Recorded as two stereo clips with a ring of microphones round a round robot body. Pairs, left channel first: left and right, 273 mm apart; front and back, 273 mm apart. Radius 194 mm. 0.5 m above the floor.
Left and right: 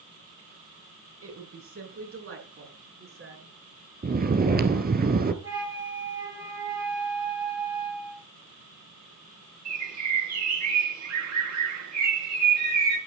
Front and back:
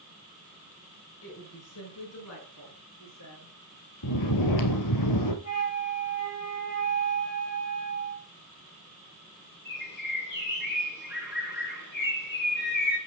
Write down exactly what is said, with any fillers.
It would be simply delightful, he said.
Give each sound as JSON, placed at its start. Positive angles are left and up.
{"t": 1.2, "sound": "a woman speaking", "azimuth_deg": -55, "distance_m": 6.0}
{"t": 4.0, "sound": "snoring", "azimuth_deg": -30, "distance_m": 1.8}
{"t": 5.4, "sound": "a flute", "azimuth_deg": -40, "distance_m": 6.5}
{"t": 9.7, "sound": "a bird", "azimuth_deg": -65, "distance_m": 7.5}